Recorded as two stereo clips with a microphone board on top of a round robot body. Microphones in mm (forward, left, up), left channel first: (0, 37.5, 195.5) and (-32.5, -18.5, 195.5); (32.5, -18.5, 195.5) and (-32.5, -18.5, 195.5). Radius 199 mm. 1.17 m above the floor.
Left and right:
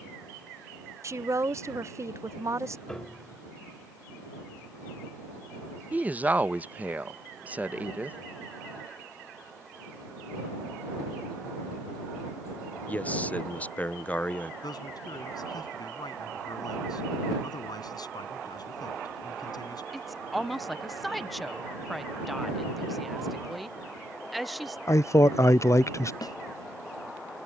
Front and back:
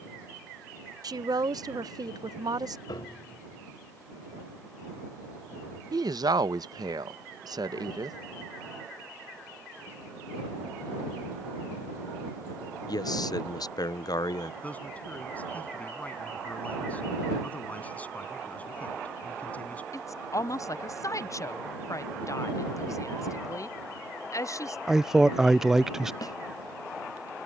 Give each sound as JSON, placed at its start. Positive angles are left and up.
{"t": 1.0, "sound": "a woman speaking", "azimuth_deg": -165}
{"t": 2.9, "sound": "a piano", "azimuth_deg": -25}
{"t": 5.9, "sound": "a woman speaking", "azimuth_deg": 175}
{"t": 12.9, "sound": "a man speaking", "azimuth_deg": -10}
{"t": 14.6, "sound": "a man speaking", "azimuth_deg": 70}
{"t": 19.9, "sound": "a woman speaking", "azimuth_deg": -30}
{"t": 24.9, "sound": "a man speaking", "azimuth_deg": 100}
{"t": 26.2, "sound": "a snare drum", "azimuth_deg": 35}